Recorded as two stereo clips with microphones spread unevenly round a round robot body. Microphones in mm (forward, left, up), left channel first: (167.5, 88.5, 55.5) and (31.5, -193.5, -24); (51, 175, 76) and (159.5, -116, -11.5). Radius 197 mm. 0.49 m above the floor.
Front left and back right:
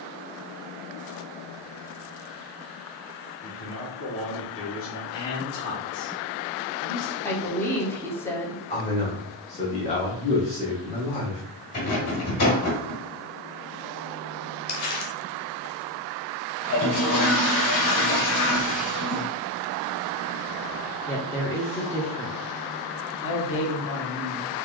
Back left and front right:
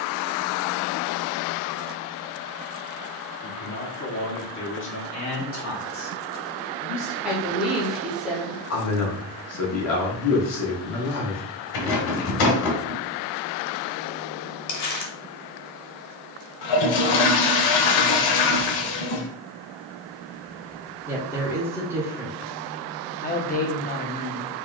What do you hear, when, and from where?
3.4 s a man speaking: 75° left, 1.3 m
5.1 s a man speaking: 75° left, 0.9 m
7.2 s a woman speaking: 45° right, 1.1 m
8.7 s a man speaking: 140° left, 1.1 m
11.7 s a rattle: 110° left, 1.4 m
14.7 s crumpling: 75° left, 1.1 m
16.6 s a toilet flushing: 120° left, 0.6 m
21.1 s a woman speaking: 40° right, 1.0 m
23.2 s a man speaking: 45° left, 0.9 m